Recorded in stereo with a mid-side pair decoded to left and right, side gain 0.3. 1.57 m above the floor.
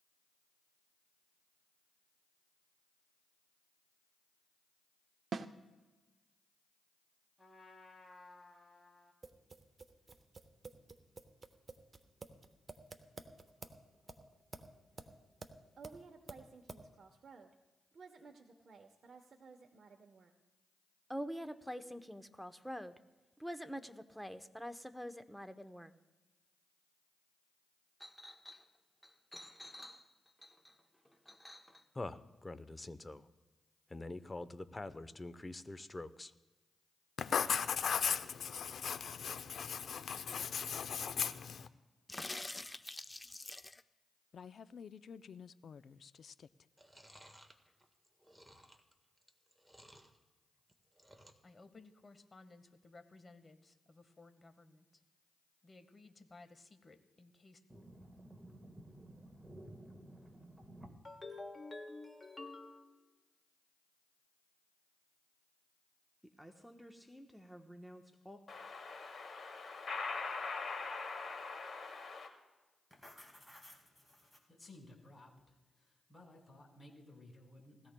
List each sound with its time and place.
5.3 s a snare drum: 65° right, 0.7 m
7.4 s a trumpet: 15° left, 3 m
9.2 s tapping: 50° right, 1.1 m
15.8 s a woman speaking: 60° right, 1.0 m
21.1 s a woman speaking: 10° right, 0.9 m
28.0 s a clink: straight ahead, 1.3 m
31.9 s a man speaking: 15° left, 0.8 m
37.2 s writing: 65° left, 0.6 m
42.1 s a crack: 15° left, 0.5 m
44.3 s a woman speaking: 60° left, 0.5 m
46.8 s chewing: 15° right, 1.5 m
51.4 s a woman speaking: 30° left, 1.5 m
57.7 s breathing: 15° right, 1.8 m
61.0 s a ringtone: 20° left, 2.0 m
66.2 s a woman speaking: 10° right, 1.1 m
68.5 s an explosion: 45° left, 2.5 m
72.9 s writing: 5° left, 4 m
74.5 s a man speaking: 30° left, 5 m